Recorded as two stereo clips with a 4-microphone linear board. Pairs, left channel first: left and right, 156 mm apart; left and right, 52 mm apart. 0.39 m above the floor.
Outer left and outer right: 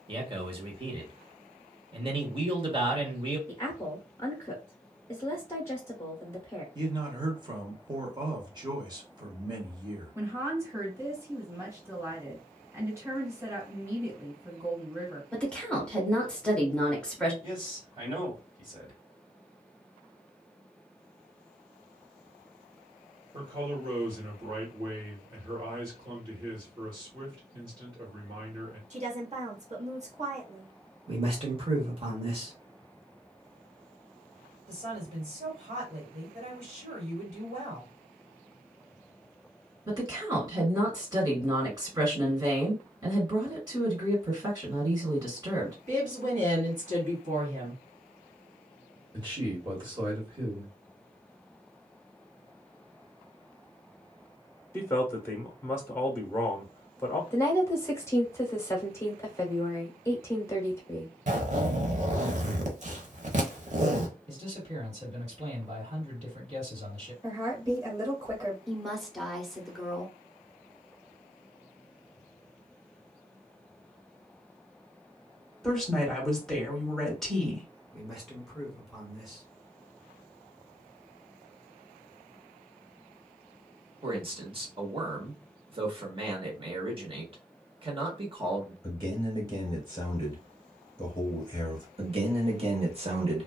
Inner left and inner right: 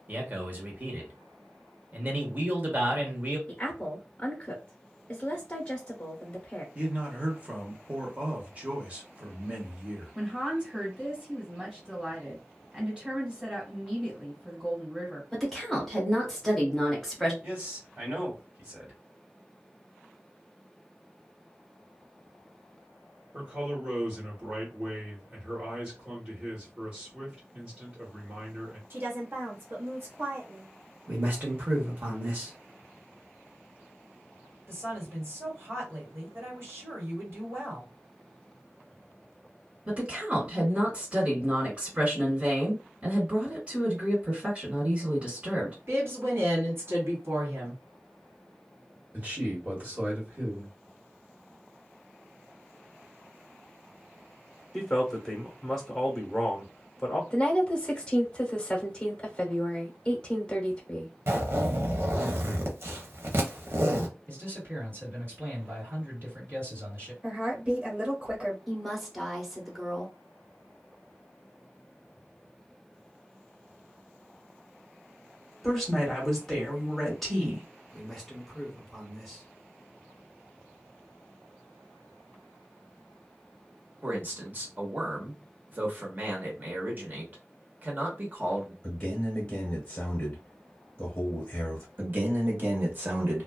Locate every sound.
0.1 s a man speaking: 35° right (ahead or behind), 0.9 m
3.5 s a woman speaking: 15° left (ahead or behind), 0.8 m
6.8 s a man speaking: 25° right (ahead or behind), 0.9 m
10.2 s a woman speaking: 20° right (ahead or behind), 1.6 m
15.3 s a woman speaking: 5° left (ahead or behind), 1.1 m
17.4 s a man speaking: 25° right (ahead or behind), 1.8 m
23.3 s a man speaking: 25° right (ahead or behind), 1.1 m
28.9 s a woman speaking: 45° right (ahead or behind), 1.2 m
31.1 s a man speaking: 35° right (ahead or behind), 0.9 m
34.7 s a woman speaking: 50° right (ahead or behind), 1.7 m
39.9 s a woman speaking: 25° right (ahead or behind), 2.0 m
45.9 s a woman speaking: 55° right (ahead or behind), 1.7 m
49.1 s a man speaking: 30° right (ahead or behind), 1.5 m
54.7 s a man speaking: 15° left (ahead or behind), 0.8 m
57.3 s a woman speaking: 20° left (ahead or behind), 0.9 m
61.3 s a zipper: 50° right (ahead or behind), 0.6 m
64.3 s a man speaking: 45° right (ahead or behind), 1.8 m
67.2 s a woman speaking: 20° right (ahead or behind), 1.2 m
68.7 s a woman speaking: centre (ahead or behind), 0.8 m
75.6 s a woman speaking: 5° left (ahead or behind), 1.3 m
77.9 s a man speaking: centre (ahead or behind), 1.4 m
84.0 s a man speaking: 35° right (ahead or behind), 1.0 m
88.8 s a man speaking: 20° left (ahead or behind), 1.1 m
92.0 s a man speaking: 40° right (ahead or behind), 1.2 m